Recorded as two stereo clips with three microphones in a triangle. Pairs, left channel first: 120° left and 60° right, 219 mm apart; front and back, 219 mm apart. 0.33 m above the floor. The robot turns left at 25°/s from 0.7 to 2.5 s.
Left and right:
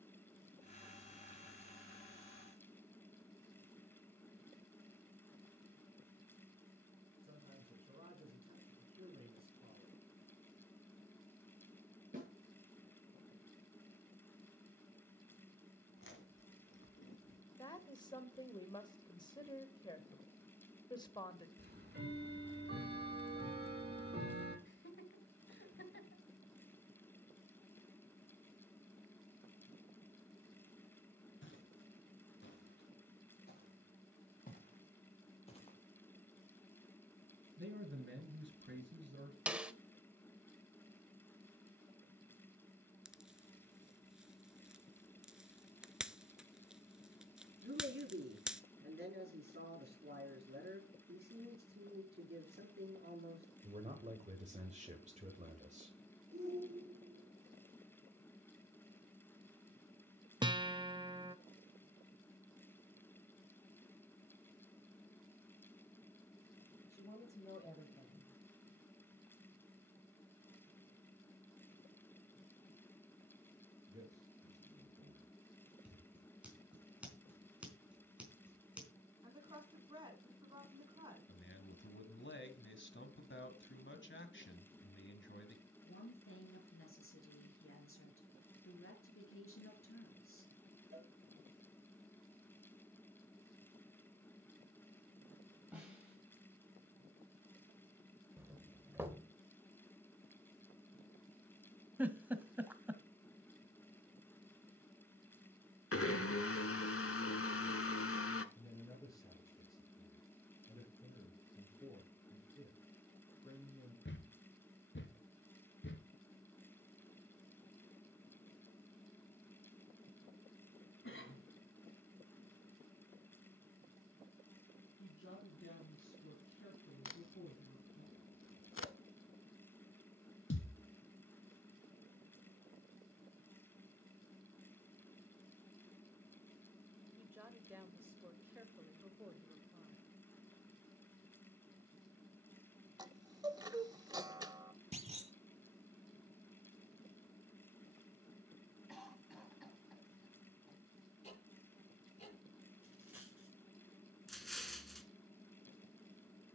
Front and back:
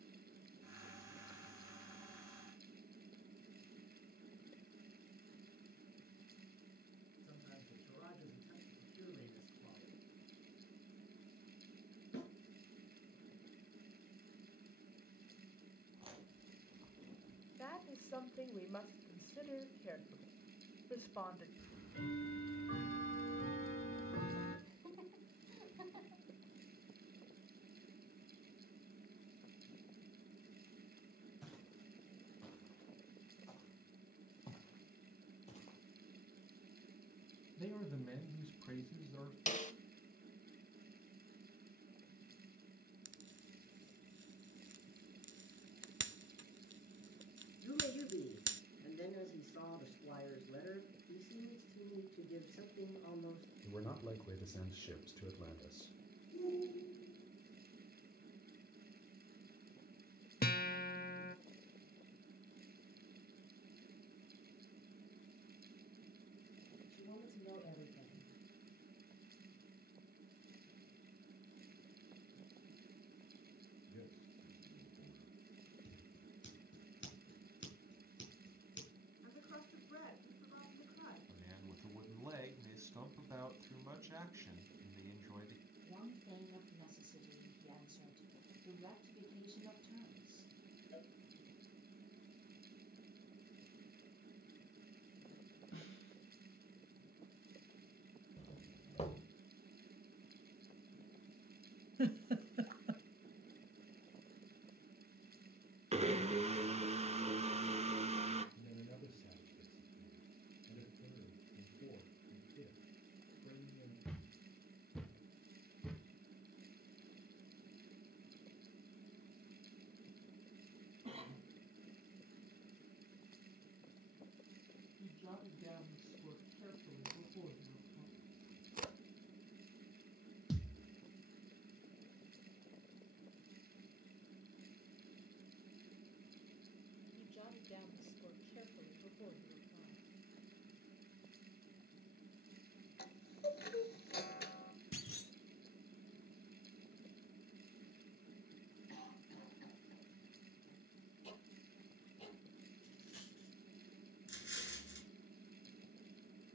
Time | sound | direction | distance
7.2 | a man speaking | 5° left | 4.5 m
12.1 | a snare drum | 10° right | 5.5 m
16.0 | chewing | 115° left | 3 m
17.6 | a woman speaking | 75° left | 1.4 m
21.6 | ticking | 20° right | 4 m
24.6 | laughter | 115° left | 2 m
31.4 | footsteps | 90° left | 5 m
37.6 | a man speaking | 85° right | 2.5 m
39.5 | a snare drum | 25° left | 1.0 m
43.0 | a pop | 145° right | 0.6 m
47.6 | a man speaking | 20° right | 5 m
53.6 | a man speaking | 55° right | 1.6 m
56.3 | a shout | 5° right | 3.5 m
60.4 | a guitar | 5° left | 0.6 m
66.9 | a woman speaking | 45° left | 7.5 m
73.9 | a man speaking | 15° left | 7 m
75.8 | scissors | 25° left | 4 m
79.2 | a woman speaking | 5° left | 3.5 m
81.3 | a man speaking | 105° left | 2 m
85.8 | a woman speaking | 110° left | 5 m
90.9 | a cowbell | 25° right | 4.5 m
95.7 | a snare drum | 25° left | 7 m
98.4 | a doorbell | 10° left | 1.5 m
102.0 | a giggle | 140° right | 1.0 m
105.9 | a blender | 120° left | 0.9 m
108.5 | a man speaking | 45° left | 6 m
114.0 | a thud | 85° left | 1.8 m
121.0 | a cough | 120° left | 2.5 m
125.0 | a woman speaking | 115° left | 3 m
127.0 | a crack | 135° left | 0.6 m
130.5 | a thud | 90° left | 1.6 m
137.2 | a woman speaking | 15° left | 1.2 m
143.0 | a chime | 10° left | 0.7 m
144.9 | a clunk | straight ahead | 1.0 m
148.9 | a cough | 30° left | 1.9 m
151.2 | ticking | 60° left | 7 m
152.8 | a dropped coin | 20° left | 7 m
154.3 | an explosion | 30° left | 1.7 m